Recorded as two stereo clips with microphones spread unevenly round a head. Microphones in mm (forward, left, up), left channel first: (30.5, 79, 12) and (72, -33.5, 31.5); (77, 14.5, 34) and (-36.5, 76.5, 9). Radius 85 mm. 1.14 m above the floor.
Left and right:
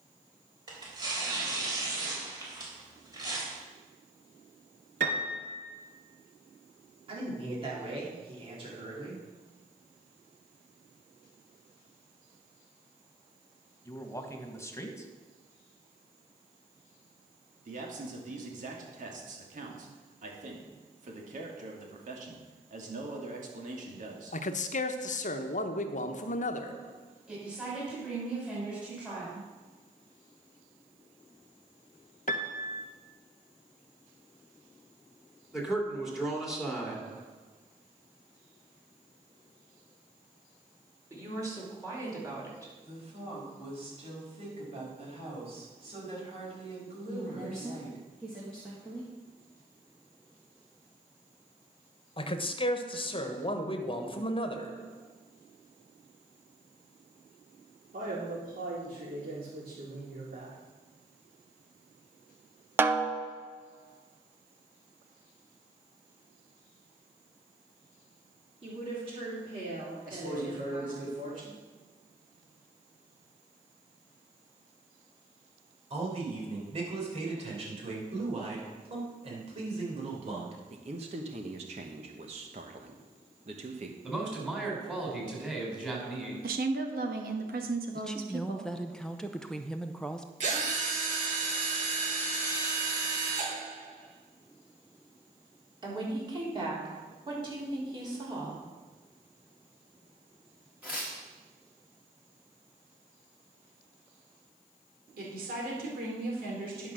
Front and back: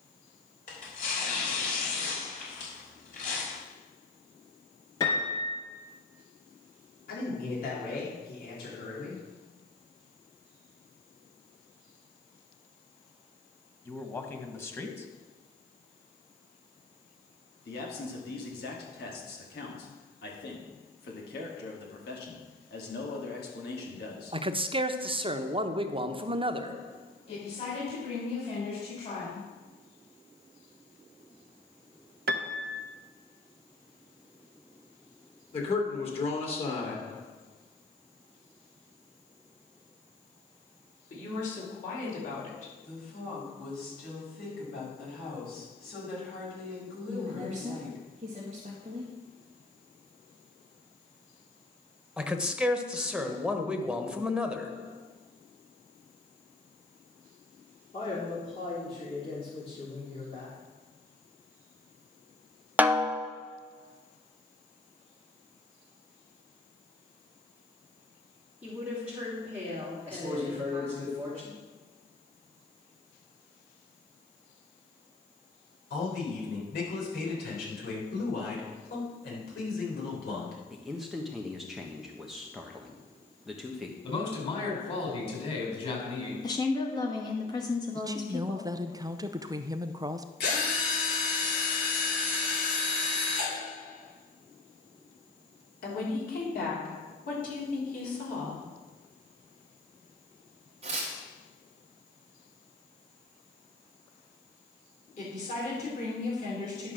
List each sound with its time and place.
0.7 s tearing paper: 15° right, 3.5 m
5.0 s a piano: 95° right, 3 m
7.1 s a man speaking: 25° right, 3 m
13.8 s a man speaking: 45° left, 1.7 m
17.6 s a man speaking: 55° right, 2.5 m
24.3 s a man speaking: 105° left, 0.9 m
27.3 s a woman speaking: 10° left, 4.5 m
32.3 s a piano: 165° left, 0.7 m
35.5 s a man speaking: 15° left, 2.5 m
41.1 s a woman speaking: 10° right, 4.5 m
42.8 s a woman speaking: 35° right, 5.5 m
47.1 s a woman speaking: 150° right, 1.8 m
52.2 s a man speaking: 70° left, 1.2 m
57.9 s a man speaking: 90° right, 3.5 m
62.8 s a snare drum: 150° right, 0.5 m
68.6 s a woman speaking: 130° right, 3 m
70.1 s a man speaking: 110° right, 3.5 m
75.9 s a man speaking: 35° right, 4 m
80.7 s a man speaking: 125° right, 1.0 m
84.0 s a man speaking: 10° left, 4.5 m
86.4 s a woman speaking: 100° right, 1.1 m
88.0 s a woman speaking: 175° right, 0.5 m
90.4 s a drill: 50° right, 4 m
95.8 s a woman speaking: 20° right, 4 m
100.8 s tearing paper: 150° right, 1.9 m
105.2 s a woman speaking: 80° right, 3 m